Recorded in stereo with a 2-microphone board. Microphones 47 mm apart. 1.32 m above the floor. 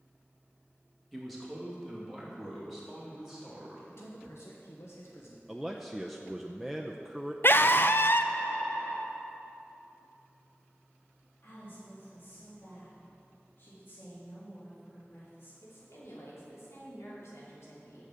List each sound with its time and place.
1.1 s a man speaking: centre (ahead or behind), 2 m; by 3.8 s 5° right (ahead or behind), 4 m
3.9 s a man speaking: 65° left (ahead or behind), 1.2 m
5.5 s a man speaking: centre (ahead or behind), 0.5 m
7.4 s a scream: 50° left (ahead or behind), 0.6 m
11.4 s a woman speaking: 50° left (ahead or behind), 3 m
15.6 s a woman speaking: 75° left (ahead or behind), 3 m